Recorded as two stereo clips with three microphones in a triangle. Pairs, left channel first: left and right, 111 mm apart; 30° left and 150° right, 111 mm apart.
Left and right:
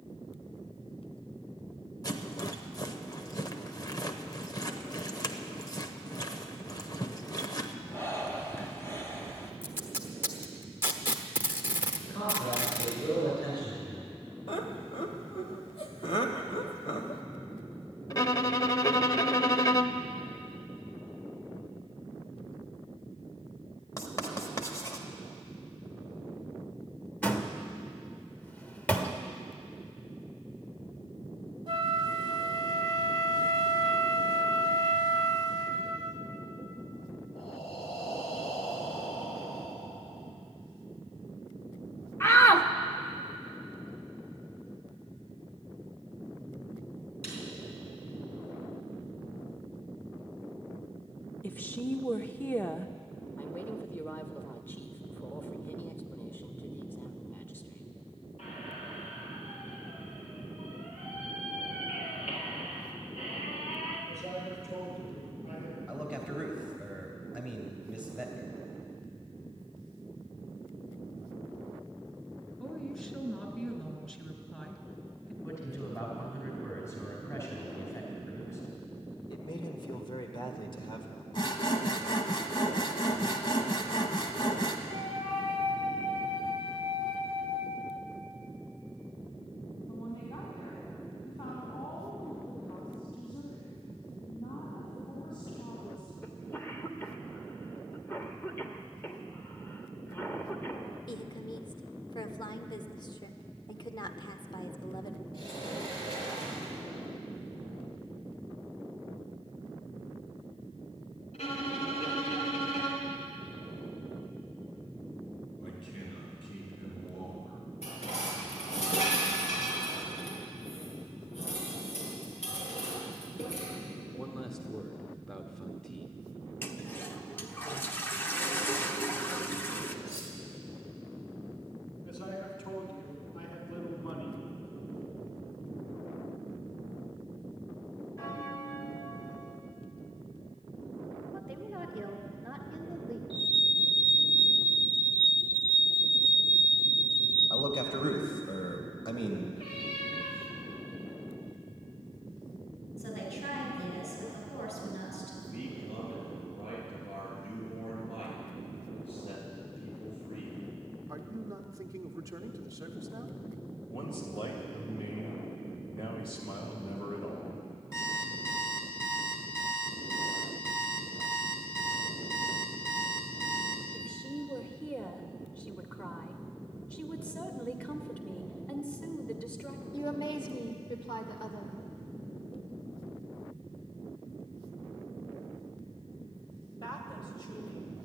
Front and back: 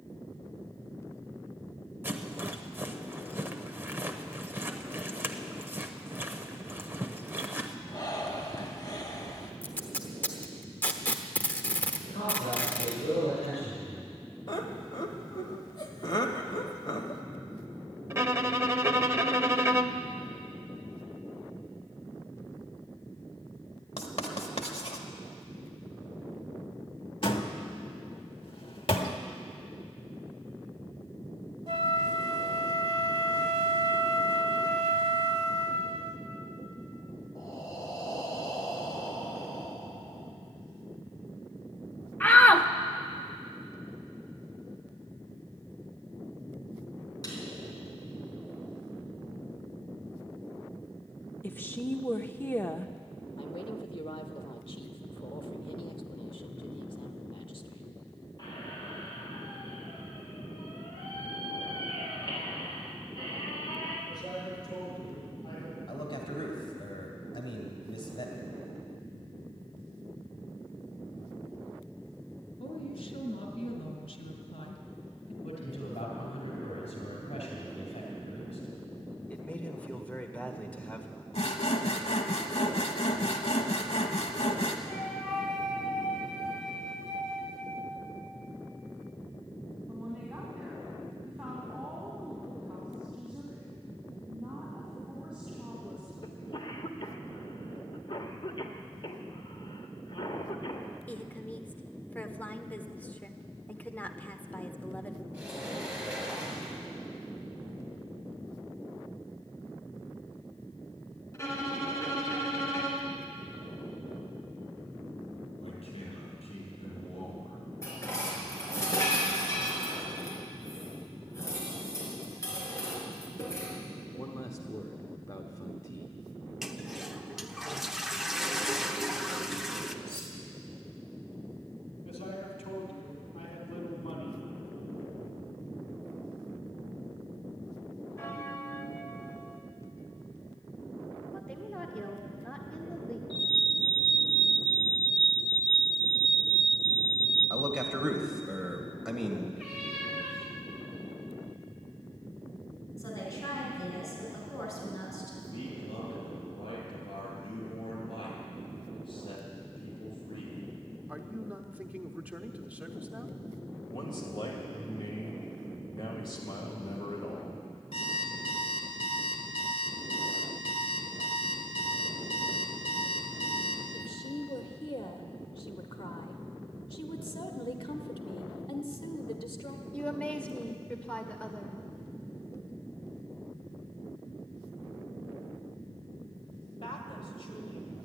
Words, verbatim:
If she were here... I'm waiting for the arrival of our chief before offering any explanation to the examining magistrate. As I have told you, I... I look after Ruth, or, I mean, Miss Ventnor. Oh, you shall not be alone, she replied. It put into about one hundred words her impression of the effect of the person. It made him feel very badly to have He had come east for a flying business trip and could not pass by his beloved. I'll look after Ruth, or, I mean... So they tried this, but the horse must. We plummeted the right of our newborn life and set the people free. Are you not thinking of returning to the surface now? Once the light of me, now he smiled never at all. If she were here, she would cry. She would certainly comfort me and soothe the distracted. You amaze me, replied the other.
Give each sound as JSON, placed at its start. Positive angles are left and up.
{"t": 2.0, "sound": "a rattle", "azimuth_deg": 140, "distance_m": 0.9}
{"t": 7.9, "sound": "breathing", "azimuth_deg": 40, "distance_m": 1.6}
{"t": 9.6, "sound": "tape being pulled", "azimuth_deg": -35, "distance_m": 1.1}
{"t": 12.0, "sound": "a man speaking", "azimuth_deg": 40, "distance_m": 6.5}
{"t": 14.5, "sound": "laughter", "azimuth_deg": 70, "distance_m": 1.9}
{"t": 18.1, "sound": "a violin", "azimuth_deg": 145, "distance_m": 0.6}
{"t": 24.0, "sound": "writing", "azimuth_deg": 35, "distance_m": 1.4}
{"t": 27.2, "sound": "a door slam", "azimuth_deg": 20, "distance_m": 1.0}
{"t": 31.7, "sound": "a flute", "azimuth_deg": -125, "distance_m": 1.4}
{"t": 37.4, "sound": "breathing", "azimuth_deg": 80, "distance_m": 3.0}
{"t": 42.2, "sound": "a shout", "azimuth_deg": 75, "distance_m": 0.9}
{"t": 47.2, "sound": "a snare drum", "azimuth_deg": 85, "distance_m": 4.5}
{"t": 51.4, "sound": "a woman speaking", "azimuth_deg": 55, "distance_m": 0.7}
{"t": 53.4, "sound": "a woman speaking", "azimuth_deg": 25, "distance_m": 1.0}
{"t": 58.4, "sound": "a squeak", "azimuth_deg": 80, "distance_m": 6.5}
{"t": 64.1, "sound": "a man speaking", "azimuth_deg": 85, "distance_m": 7.0}
{"t": 65.9, "sound": "a man speaking", "azimuth_deg": 15, "distance_m": 2.0}
{"t": 72.6, "sound": "a woman speaking", "azimuth_deg": 10, "distance_m": 2.0}
{"t": 75.4, "sound": "a man speaking", "azimuth_deg": 25, "distance_m": 2.5}
{"t": 79.3, "sound": "a man speaking", "azimuth_deg": 100, "distance_m": 1.7}
{"t": 81.3, "sound": "sawing", "azimuth_deg": 50, "distance_m": 1.2}
{"t": 84.9, "sound": "a flute", "azimuth_deg": 120, "distance_m": 2.5}
{"t": 89.9, "sound": "a woman speaking", "azimuth_deg": 130, "distance_m": 3.0}
{"t": 96.2, "sound": "a cough", "azimuth_deg": 30, "distance_m": 1.4}
{"t": 101.1, "sound": "a woman speaking", "azimuth_deg": 95, "distance_m": 0.9}
{"t": 105.3, "sound": "a sliding door", "azimuth_deg": 130, "distance_m": 5.0}
{"t": 111.3, "sound": "a violin", "azimuth_deg": 95, "distance_m": 3.5}
{"t": 115.6, "sound": "a man speaking", "azimuth_deg": 55, "distance_m": 6.0}
{"t": 117.8, "sound": "dishes clattering", "azimuth_deg": 95, "distance_m": 4.0}
{"t": 124.2, "sound": "a man speaking", "azimuth_deg": 10, "distance_m": 1.0}
{"t": 126.6, "sound": "a toilet flushing", "azimuth_deg": 130, "distance_m": 0.8}
{"t": 130.1, "sound": "cutlery clinking", "azimuth_deg": 140, "distance_m": 3.0}
{"t": 132.1, "sound": "a man speaking", "azimuth_deg": 45, "distance_m": 4.0}
{"t": 138.2, "sound": "a bell", "azimuth_deg": 70, "distance_m": 1.1}
{"t": 141.3, "sound": "a woman speaking", "azimuth_deg": -35, "distance_m": 1.3}
{"t": 143.3, "sound": "an alarm", "azimuth_deg": 50, "distance_m": 6.5}
{"t": 147.5, "sound": "a man speaking", "azimuth_deg": 125, "distance_m": 1.9}
{"t": 149.6, "sound": "a cat meowing", "azimuth_deg": 125, "distance_m": 8.0}
{"t": 153.0, "sound": "a woman speaking", "azimuth_deg": 90, "distance_m": 5.5}
{"t": 155.4, "sound": "a man speaking", "azimuth_deg": 65, "distance_m": 6.0}
{"t": 161.1, "sound": "a man speaking", "azimuth_deg": -85, "distance_m": 0.9}
{"t": 163.9, "sound": "a man speaking", "azimuth_deg": 65, "distance_m": 2.5}
{"t": 167.9, "sound": "an alarm clock", "azimuth_deg": 25, "distance_m": 2.0}
{"t": 173.9, "sound": "a woman speaking", "azimuth_deg": 15, "distance_m": 1.3}
{"t": 179.9, "sound": "a woman speaking", "azimuth_deg": 105, "distance_m": 1.9}
{"t": 186.8, "sound": "a woman speaking", "azimuth_deg": 50, "distance_m": 2.5}